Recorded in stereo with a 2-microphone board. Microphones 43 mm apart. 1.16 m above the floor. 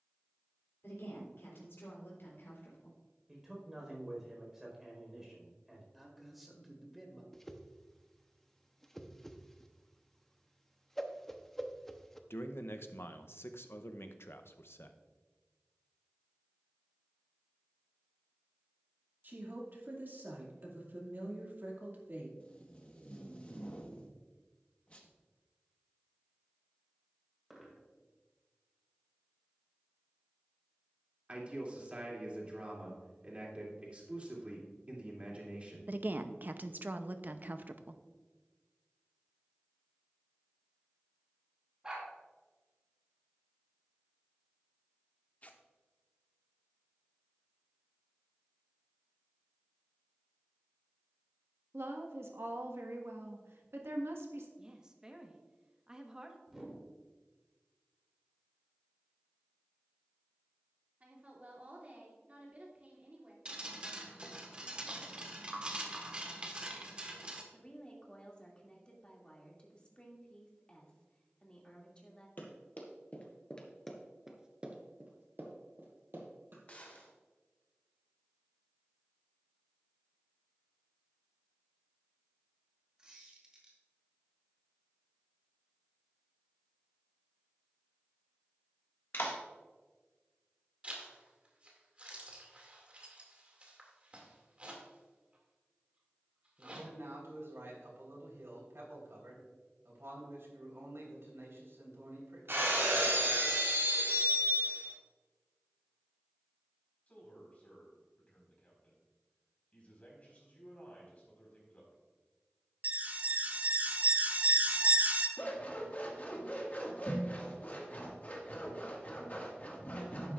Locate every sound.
0.8 s a woman speaking: 70° left (ahead or behind), 3.5 m; by 3.0 s 50° left (ahead or behind), 4 m
3.3 s a man speaking: 10° right (ahead or behind), 4.5 m
5.9 s a man speaking: centre (ahead or behind), 2 m
7.3 s a whoosh: 10° left (ahead or behind), 0.7 m
12.3 s a man speaking: 70° left (ahead or behind), 0.7 m
19.2 s a woman speaking: 55° right (ahead or behind), 2 m
22.4 s tape being pulled: 30° left (ahead or behind), 1.3 m
27.5 s a dropped coin: 5° right (ahead or behind), 2.5 m
31.3 s a man speaking: 30° right (ahead or behind), 2.5 m
35.9 s a woman speaking: 45° right (ahead or behind), 0.6 m
41.8 s a dog barking: 20° right (ahead or behind), 3.5 m
45.4 s tearing paper: 35° left (ahead or behind), 0.8 m
51.7 s a woman speaking: 85° right, 1.5 m
54.6 s a woman speaking: 15° right (ahead or behind), 1.2 m
56.5 s a whoosh: 10° right (ahead or behind), 2.5 m
61.0 s a woman speaking: 35° right (ahead or behind), 2.5 m
63.5 s dripping: 25° right (ahead or behind), 1.3 m
67.5 s a woman speaking: 25° left (ahead or behind), 2.5 m
72.4 s running footsteps: 45° left (ahead or behind), 2 m; by 76.6 s 60° right (ahead or behind), 2.5 m
76.7 s a gunshot: 35° left (ahead or behind), 1.8 m
83.0 s a squeak: 20° right (ahead or behind), 2.5 m
89.1 s a clap: 55° left (ahead or behind), 1.8 m
90.8 s a zipper: 30° right (ahead or behind), 2 m
96.6 s a man speaking: 85° right, 4 m
102.5 s breaking glass: 70° right (ahead or behind), 4 m
107.1 s a man speaking: 35° left (ahead or behind), 4.5 m
112.8 s an alarm: 40° right (ahead or behind), 0.9 m
115.4 s scissors: 40° left (ahead or behind), 1.8 m